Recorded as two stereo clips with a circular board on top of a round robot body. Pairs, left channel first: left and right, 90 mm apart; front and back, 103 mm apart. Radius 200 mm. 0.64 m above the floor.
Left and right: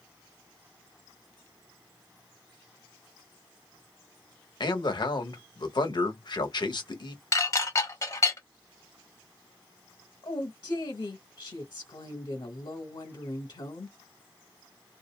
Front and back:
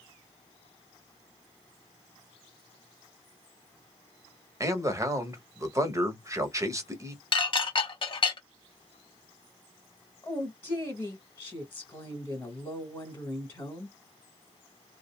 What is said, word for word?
And the hound, the thunder, shall chase the eagle. "Oh, Davy," she exclaimed in a low, wondering tone,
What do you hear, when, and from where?
4.6 s a man speaking: 120° left, 1.1 m
7.3 s dishes clattering: 35° left, 1.0 m
10.2 s a woman speaking: 65° left, 1.2 m